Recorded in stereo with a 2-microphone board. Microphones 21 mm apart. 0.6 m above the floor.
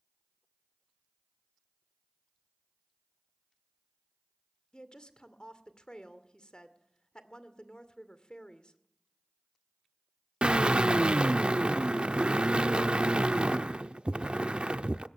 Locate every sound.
4.7 s a woman speaking: 40° left (ahead or behind), 2 m
10.4 s a drill: 55° right (ahead or behind), 0.7 m